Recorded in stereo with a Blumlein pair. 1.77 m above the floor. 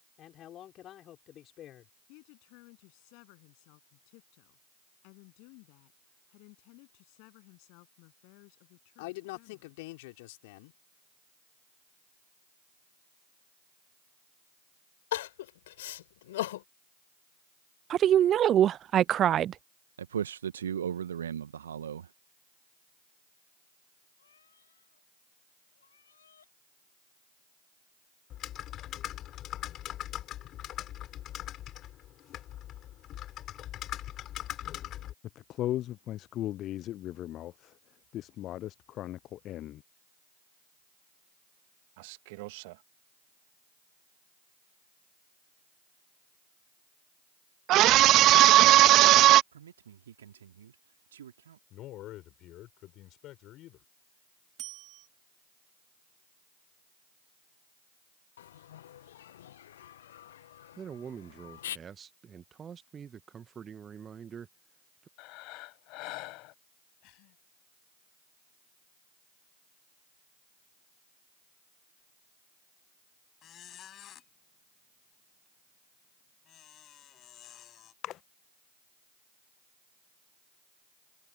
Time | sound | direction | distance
0.2 | a man speaking | 30° left | ?
2.1 | a woman speaking | 45° left | ?
9.0 | a man speaking | 50° left | ?
15.1 | crying | 55° left | ?
17.9 | a woman speaking | 30° right | ?
20.0 | a man speaking | 65° right | ?
24.2 | a cat meowing | 70° left | ?
28.3 | typing on a keyboard | 30° left | ?
35.2 | a man speaking | 35° left | ?
42.0 | a man speaking | 50° right | ?
47.7 | a scream | 35° right | ?
49.5 | a man speaking | 65° right | ?
51.7 | a man speaking | 35° left | ?
54.6 | a bell | 35° right | ?
58.4 | a bell | 60° left | ?
60.8 | a man speaking | 20° right | ?
65.2 | breathing | 40° left | ?
67.0 | a cough | 40° left | ?
73.4 | a squeak | 30° left | ?
78.0 | a splash | 35° left | ?